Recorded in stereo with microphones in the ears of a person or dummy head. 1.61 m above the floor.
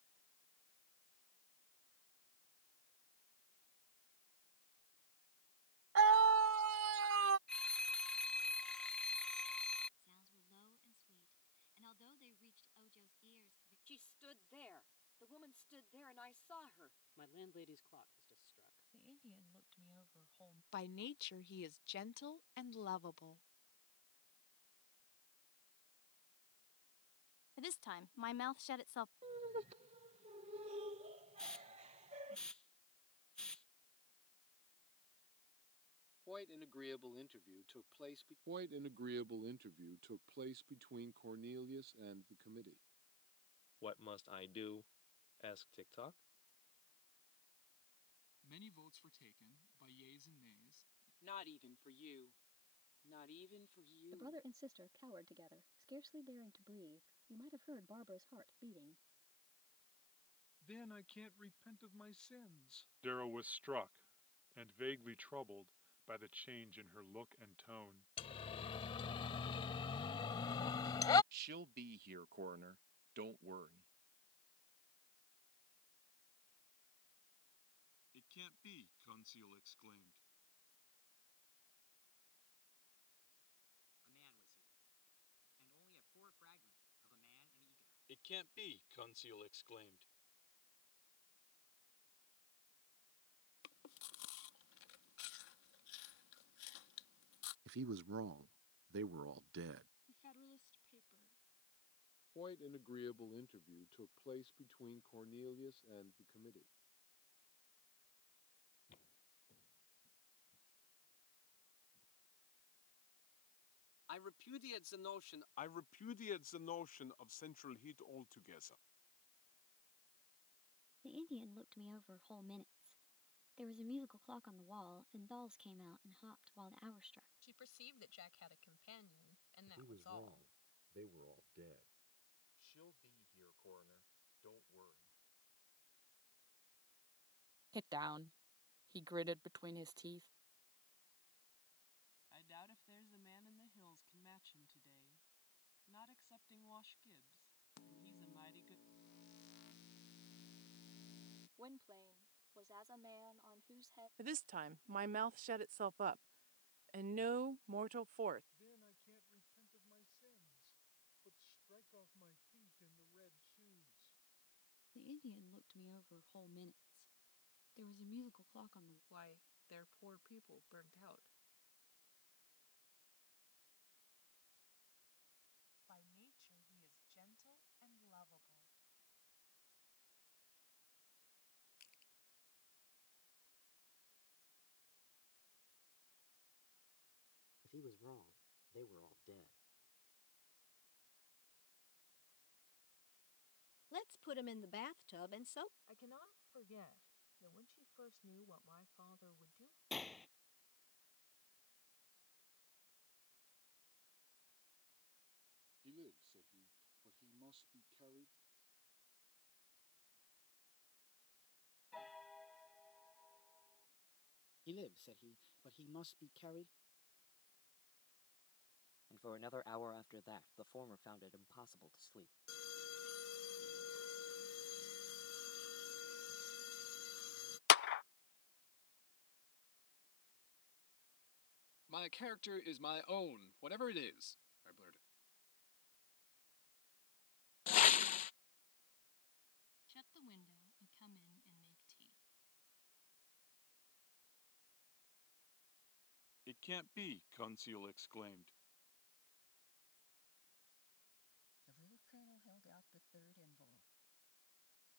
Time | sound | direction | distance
6.0 | a scream | 65° right (ahead or behind) | ?
7.5 | a phone ringing | 5° left (ahead or behind) | ?
10.0 | a woman speaking | 40° left (ahead or behind) | ?
13.9 | a woman speaking | 5° left (ahead or behind) | ?
17.2 | a man speaking | 45° left (ahead or behind) | ?
18.9 | a woman speaking | centre (ahead or behind) | ?
20.7 | a woman speaking | 55° left (ahead or behind) | ?
27.6 | a woman speaking | 60° left (ahead or behind) | ?
29.2 | laughter | 35° right (ahead or behind) | ?
31.4 | a hiss | 5° left (ahead or behind) | ?
36.3 | a man speaking | centre (ahead or behind) | ?
38.5 | a man speaking | 55° right (ahead or behind) | ?
43.8 | a man speaking | 30° left (ahead or behind) | ?
48.4 | a man speaking | 55° left (ahead or behind) | ?
51.2 | a woman speaking | 40° left (ahead or behind) | ?
54.1 | a woman speaking | 20° right (ahead or behind) | ?
60.6 | a man speaking | 5° left (ahead or behind) | ?
63.0 | a man speaking | 10° right (ahead or behind) | ?
68.2 | a siren | 30° left (ahead or behind) | ?
71.3 | a man speaking | 50° right (ahead or behind) | ?
78.1 | a man speaking | 75° left (ahead or behind) | ?
84.0 | a man speaking | 80° left | ?
88.1 | a man speaking | 40° left (ahead or behind) | ?
93.6 | chewing | 70° left (ahead or behind) | ?
97.7 | a man speaking | 60° right (ahead or behind) | ?
100.1 | a woman speaking | 40° left (ahead or behind) | ?
102.3 | a man speaking | 25° left (ahead or behind) | ?
108.9 | footsteps | 35° left (ahead or behind) | ?
114.1 | a man speaking | 80° left | ?
115.6 | a man speaking | 40° left (ahead or behind) | ?
121.0 | a woman speaking | 5° right (ahead or behind) | ?
127.4 | a woman speaking | 85° left | ?
129.7 | a man speaking | 55° right (ahead or behind) | ?
132.6 | a man speaking | 90° left | ?
137.7 | a woman speaking | 20° right (ahead or behind) | ?
142.3 | a woman speaking | 15° left (ahead or behind) | ?
147.8 | a microwave | 50° left (ahead or behind) | ?
151.6 | a woman speaking | 20° right (ahead or behind) | ?
154.2 | a woman speaking | 35° right (ahead or behind) | ?
158.5 | a man speaking | 55° left (ahead or behind) | ?
164.9 | a woman speaking | 70° left (ahead or behind) | ?
169.1 | a woman speaking | 85° left | ?
175.9 | a woman speaking | 60° left (ahead or behind) | ?
181.8 | crushing | 50° left (ahead or behind) | ?
187.6 | a man speaking | 75° left (ahead or behind) | ?
193.9 | a woman speaking | 50° left (ahead or behind) | ?
195.9 | a woman speaking | 85° left | ?
199.9 | a gunshot | centre (ahead or behind) | ?
205.8 | a man speaking | 30° right (ahead or behind) | ?
211.9 | a piano | centre (ahead or behind) | ?
214.7 | a man speaking | 25° left (ahead or behind) | ?
219.1 | a man speaking | 20° left (ahead or behind) | ?
222.5 | an alarm | 85° left | ?
227.7 | a clap | 55° left (ahead or behind) | ?
231.9 | a man speaking | 50° left (ahead or behind) | ?
237.7 | a whoosh | 40° left (ahead or behind) | ?
239.9 | a woman speaking | 50° left (ahead or behind) | ?
246.5 | a man speaking | 15° left (ahead or behind) | ?
251.7 | a woman speaking | 70° left (ahead or behind) | ?